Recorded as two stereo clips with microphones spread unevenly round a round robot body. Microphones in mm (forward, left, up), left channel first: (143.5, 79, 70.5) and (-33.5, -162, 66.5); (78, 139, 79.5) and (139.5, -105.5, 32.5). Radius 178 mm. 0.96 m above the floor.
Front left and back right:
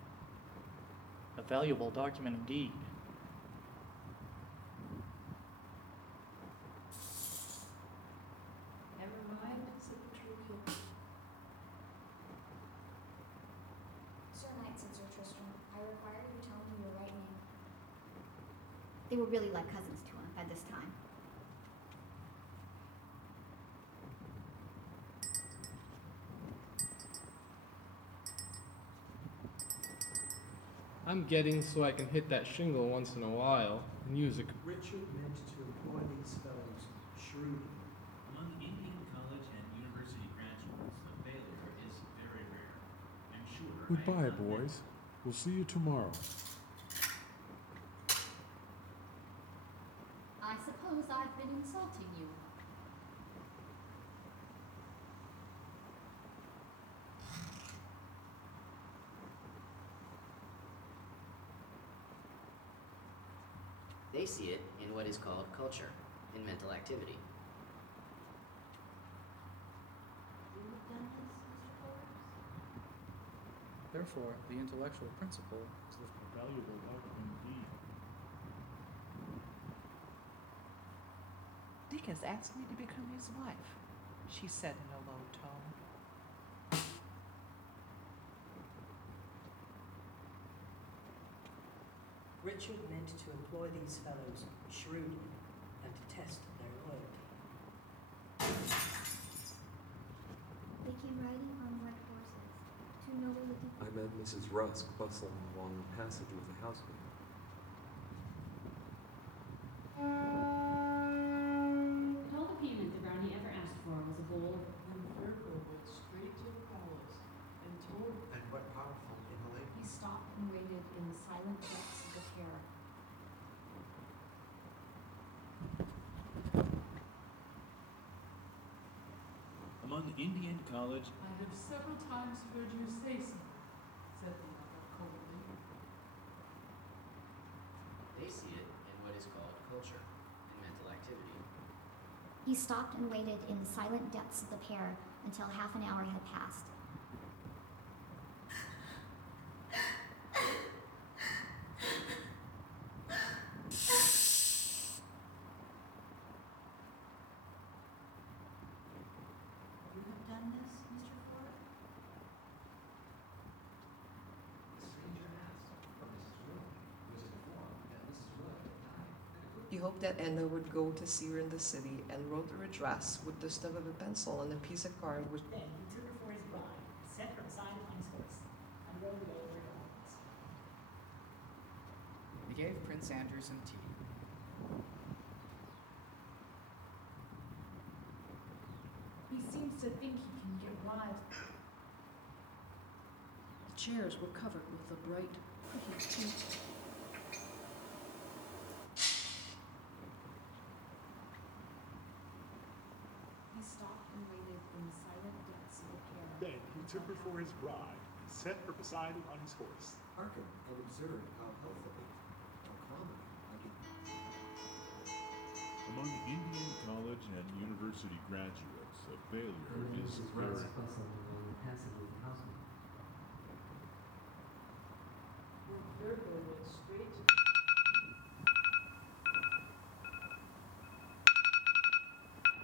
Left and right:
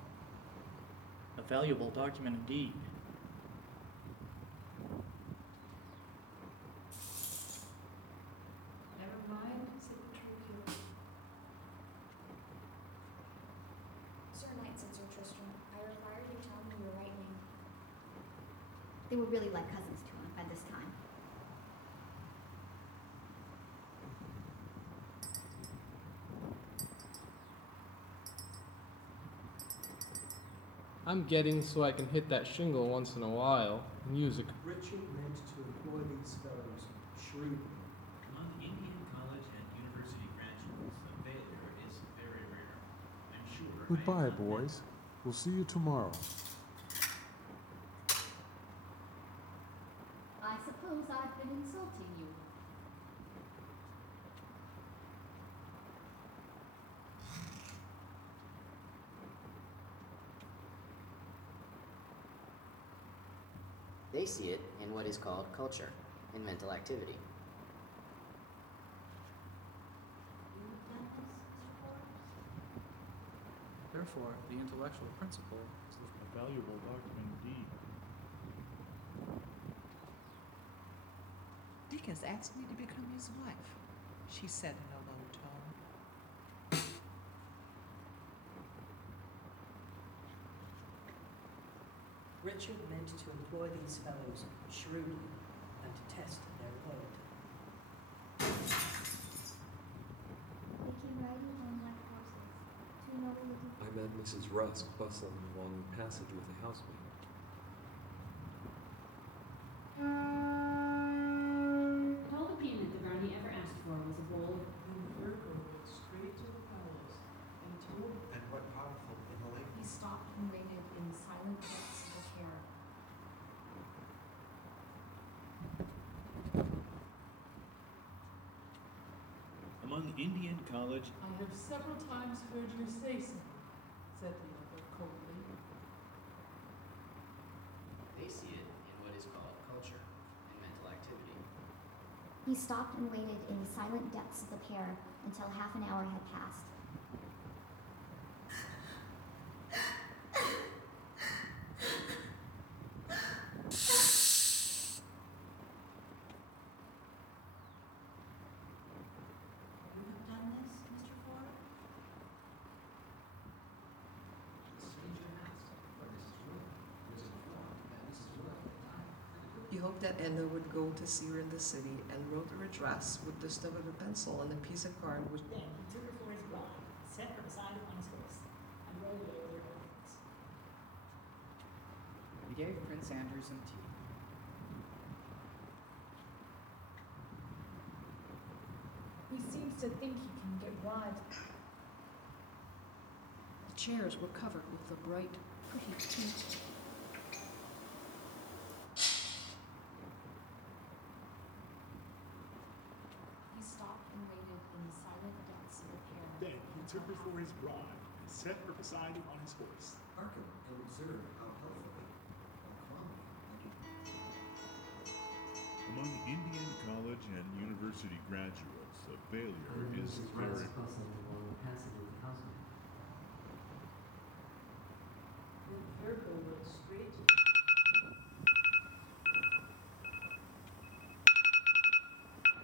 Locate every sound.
1.4 s a man speaking: 40° right, 1.0 m
6.9 s a rattle: 40° left, 5 m
9.0 s a woman speaking: 90° left, 7.5 m
10.7 s a snare drum: 95° right, 0.6 m
14.3 s a woman speaking: 40° left, 6 m
19.1 s a woman speaking: 165° left, 1.0 m
25.2 s a bell: 100° right, 0.6 m
31.1 s a man speaking: 35° left, 0.6 m
34.6 s a man speaking: 25° left, 7.5 m
38.3 s a man speaking: 100° left, 4 m
43.9 s a man speaking: 20° left, 0.5 m
46.1 s a camera shutter: 125° left, 6 m
50.4 s a woman speaking: 160° right, 1.7 m
57.2 s a zipper: 85° right, 2 m
64.1 s a man speaking: 25° left, 1.4 m
70.5 s a woman speaking: 125° left, 4 m
73.9 s a man speaking: 65° right, 0.9 m
76.2 s a man speaking: 95° left, 0.6 m
81.9 s a woman speaking: 150° left, 0.6 m
86.7 s a snare drum: 45° left, 0.5 m
92.4 s a man speaking: 15° right, 3.5 m
98.4 s breaking glass: 65° left, 3.5 m
100.8 s a woman speaking: 100° right, 1.9 m
103.8 s a man speaking: 25° right, 1.8 m
109.9 s a flute: 65° left, 7.5 m
112.2 s a woman speaking: 90° left, 2.5 m
114.8 s a woman speaking: 55° left, 5.5 m
118.3 s a man speaking: 40° left, 5 m
119.7 s a woman speaking: 90° left, 4.5 m
121.6 s a cupboard door: 130° left, 2.5 m
125.6 s breathing: 90° right, 0.5 m
129.8 s a man speaking: 20° right, 1.1 m
131.2 s a woman speaking: 40° left, 4 m
138.1 s a man speaking: 100° left, 3 m
142.5 s a woman speaking: 175° right, 1.2 m
148.5 s crying: 5° left, 5 m
153.7 s a hiss: straight ahead, 0.8 m
159.9 s a woman speaking: 90° left, 6 m
164.8 s a man speaking: 35° left, 7.5 m
169.7 s a woman speaking: 40° right, 1.5 m
175.5 s a man speaking: 35° left, 7 m
182.5 s a man speaking: 140° right, 1.3 m
189.3 s a woman speaking: 25° left, 4.5 m
191.3 s a cough: 140° left, 2.5 m
193.7 s a woman speaking: 95° left, 1.0 m
195.6 s a bird: 150° left, 1.1 m
199.0 s breaking glass: 85° left, 0.8 m
203.5 s a woman speaking: 115° left, 2 m
206.4 s a man speaking: 140° left, 1.1 m
210.2 s a man speaking: 90° left, 4.5 m
213.8 s a guitar: 75° left, 5.5 m
215.9 s a man speaking: 100° left, 0.6 m
219.7 s a man speaking: 95° left, 4.5 m
225.6 s a woman speaking: 90° left, 3 m
227.3 s an alarm: 35° left, 0.5 m